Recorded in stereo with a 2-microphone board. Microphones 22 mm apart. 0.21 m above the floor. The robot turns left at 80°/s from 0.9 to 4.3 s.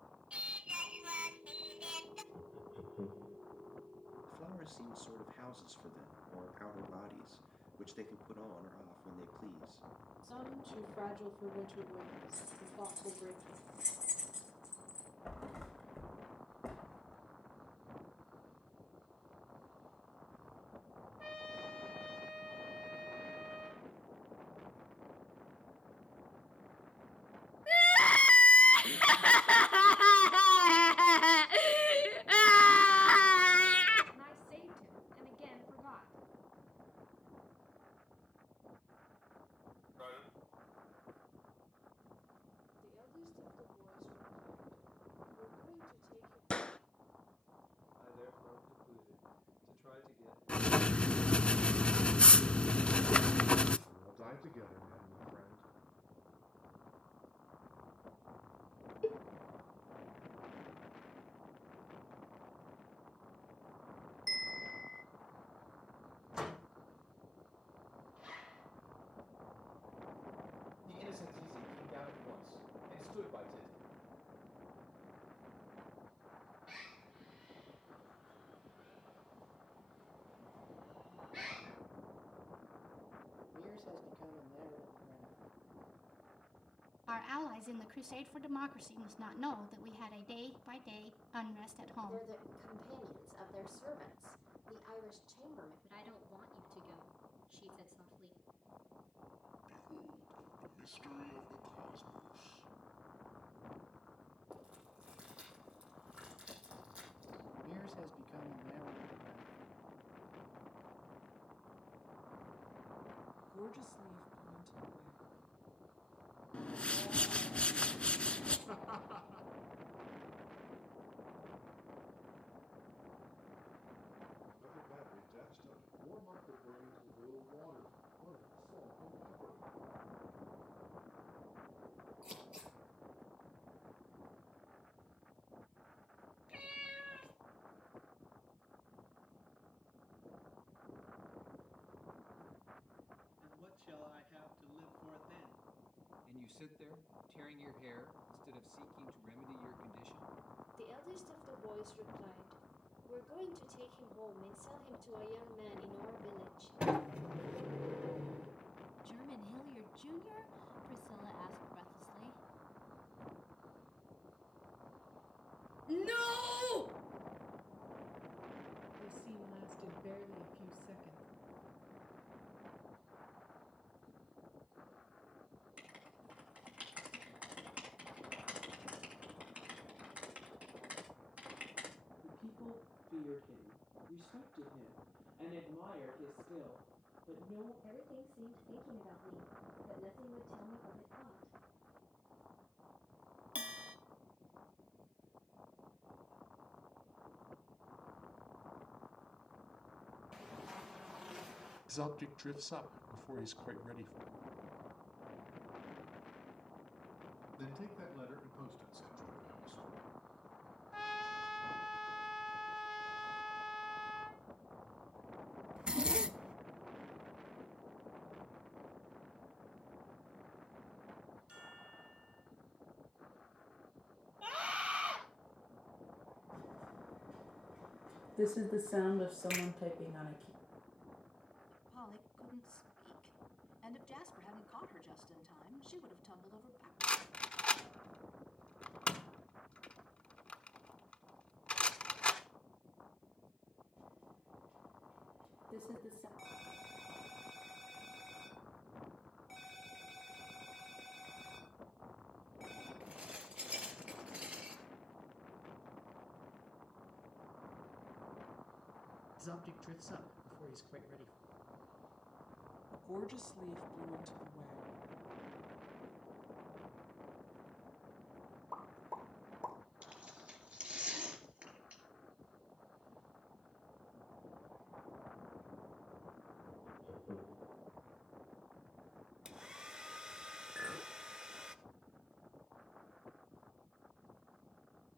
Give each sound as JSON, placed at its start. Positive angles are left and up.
{"t": 0.3, "sound": "singing", "azimuth_deg": -60, "distance_m": 0.6}
{"t": 2.3, "sound": "laughter", "side_deg": 5, "distance_m": 3.0}
{"t": 4.3, "sound": "a man speaking", "side_deg": -5, "distance_m": 3.0}
{"t": 10.2, "sound": "a woman speaking", "side_deg": -25, "distance_m": 8.0}
{"t": 12.3, "sound": "keys jangling", "side_deg": -40, "distance_m": 10.0}
{"t": 15.2, "sound": "a thud", "side_deg": 5, "distance_m": 3.5}
{"t": 21.2, "sound": "a trumpet", "side_deg": -65, "distance_m": 8.0}
{"t": 27.7, "sound": "crying", "side_deg": 75, "distance_m": 0.5}
{"t": 34.1, "sound": "a woman speaking", "side_deg": -30, "distance_m": 1.6}
{"t": 40.0, "sound": "a man speaking", "side_deg": -70, "distance_m": 7.0}
{"t": 42.8, "sound": "a woman speaking", "side_deg": -60, "distance_m": 8.0}
{"t": 46.5, "sound": "a gunshot", "side_deg": 50, "distance_m": 0.6}
{"t": 48.0, "sound": "a man speaking", "side_deg": -40, "distance_m": 9.0}
{"t": 50.5, "sound": "writing", "side_deg": 55, "distance_m": 0.5}
{"t": 53.9, "sound": "a man speaking", "side_deg": -45, "distance_m": 3.0}
{"t": 59.0, "sound": "a cowbell", "side_deg": 80, "distance_m": 1.0}
{"t": 64.3, "sound": "a bell", "side_deg": -5, "distance_m": 1.7}
{"t": 66.3, "sound": "a door slam", "side_deg": -30, "distance_m": 7.0}
{"t": 68.2, "sound": "a zipper", "side_deg": -70, "distance_m": 3.5}
{"t": 70.9, "sound": "a man speaking", "side_deg": -70, "distance_m": 7.0}
{"t": 76.7, "sound": "a bird", "side_deg": -40, "distance_m": 8.0}
{"t": 83.5, "sound": "a man speaking", "side_deg": -60, "distance_m": 7.5}
{"t": 87.1, "sound": "a woman speaking", "side_deg": -25, "distance_m": 1.5}
{"t": 92.0, "sound": "a woman speaking", "side_deg": -20, "distance_m": 8.5}
{"t": 95.8, "sound": "a woman speaking", "side_deg": -65, "distance_m": 3.0}
{"t": 99.7, "sound": "a man speaking", "side_deg": -20, "distance_m": 1.5}
{"t": 104.5, "sound": "chewing", "side_deg": -60, "distance_m": 5.0}
{"t": 107.6, "sound": "a man speaking", "side_deg": -15, "distance_m": 1.1}
{"t": 113.4, "sound": "a woman speaking", "side_deg": 5, "distance_m": 2.0}
{"t": 116.5, "sound": "a whoosh", "side_deg": 60, "distance_m": 1.0}
{"t": 118.7, "sound": "laughter", "side_deg": -45, "distance_m": 2.0}
{"t": 124.5, "sound": "a man speaking", "side_deg": -50, "distance_m": 6.5}
{"t": 126.0, "sound": "a man speaking", "side_deg": -50, "distance_m": 7.5}
{"t": 132.2, "sound": "scissors", "side_deg": -55, "distance_m": 5.5}
{"t": 136.5, "sound": "a cat meowing", "side_deg": -55, "distance_m": 1.9}
{"t": 143.4, "sound": "a man speaking", "side_deg": -65, "distance_m": 3.0}
{"t": 146.3, "sound": "a man speaking", "side_deg": -25, "distance_m": 2.5}
{"t": 150.8, "sound": "a woman speaking", "side_deg": -15, "distance_m": 5.5}
{"t": 156.8, "sound": "a sliding door", "side_deg": -70, "distance_m": 4.5}
{"t": 159.1, "sound": "a woman speaking", "side_deg": 20, "distance_m": 1.2}
{"t": 165.9, "sound": "a shout", "side_deg": -70, "distance_m": 3.5}
{"t": 169.0, "sound": "a woman speaking", "side_deg": -55, "distance_m": 4.5}
{"t": 175.8, "sound": "writing", "side_deg": -80, "distance_m": 2.5}
{"t": 182.2, "sound": "a woman speaking", "side_deg": -65, "distance_m": 7.0}
{"t": 187.8, "sound": "a woman speaking", "side_deg": -30, "distance_m": 8.0}
{"t": 193.6, "sound": "a bell", "side_deg": -70, "distance_m": 1.1}
{"t": 200.3, "sound": "footsteps", "side_deg": -30, "distance_m": 6.5}
{"t": 201.9, "sound": "a man speaking", "side_deg": -15, "distance_m": 1.0}
{"t": 207.6, "sound": "a man speaking", "side_deg": -60, "distance_m": 8.5}
{"t": 210.9, "sound": "a trumpet", "side_deg": -10, "distance_m": 1.2}
{"t": 215.8, "sound": "a zipper", "side_deg": -45, "distance_m": 0.6}
{"t": 221.5, "sound": "a chime", "side_deg": -85, "distance_m": 4.0}
{"t": 224.4, "sound": "a scream", "side_deg": -65, "distance_m": 4.5}
{"t": 226.5, "sound": "typing on a keyboard", "side_deg": -40, "distance_m": 6.5}
{"t": 229.5, "sound": "a finger snap", "side_deg": -50, "distance_m": 8.0}
{"t": 231.7, "sound": "a woman speaking", "side_deg": 35, "distance_m": 2.0}
{"t": 237.0, "sound": "a rattle", "side_deg": 55, "distance_m": 1.1}
{"t": 244.0, "sound": "typing on a keyboard", "side_deg": -75, "distance_m": 5.0}
{"t": 246.4, "sound": "a ringtone", "side_deg": -15, "distance_m": 7.5}
{"t": 253.0, "sound": "dishes clattering", "side_deg": -75, "distance_m": 2.5}
{"t": 259.4, "sound": "a man speaking", "side_deg": -10, "distance_m": 2.5}
{"t": 262.9, "sound": "a woman speaking", "side_deg": 20, "distance_m": 1.5}
{"t": 268.7, "sound": "a pop", "side_deg": -85, "distance_m": 5.5}
{"t": 270.0, "sound": "tearing paper", "side_deg": -70, "distance_m": 3.5}
{"t": 276.6, "sound": "laughter", "side_deg": -30, "distance_m": 8.0}
{"t": 279.4, "sound": "a hair dryer", "side_deg": -40, "distance_m": 1.1}
{"t": 280.8, "sound": "a clink", "side_deg": -55, "distance_m": 1.6}